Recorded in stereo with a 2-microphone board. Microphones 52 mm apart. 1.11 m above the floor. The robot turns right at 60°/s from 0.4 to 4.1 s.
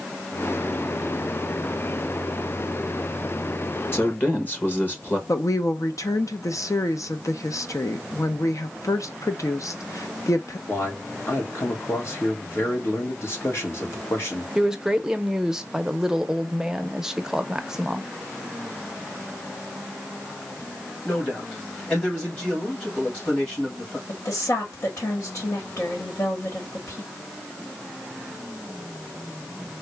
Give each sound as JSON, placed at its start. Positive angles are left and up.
{"t": 3.9, "sound": "a man speaking", "side_deg": 45, "distance_m": 1.2}
{"t": 5.3, "sound": "a woman speaking", "side_deg": 75, "distance_m": 0.6}
{"t": 10.7, "sound": "a man speaking", "side_deg": 55, "distance_m": 1.4}
{"t": 14.6, "sound": "a woman speaking", "side_deg": -10, "distance_m": 0.5}
{"t": 21.1, "sound": "a man speaking", "side_deg": 35, "distance_m": 2.0}
{"t": 24.1, "sound": "a woman speaking", "side_deg": 65, "distance_m": 1.3}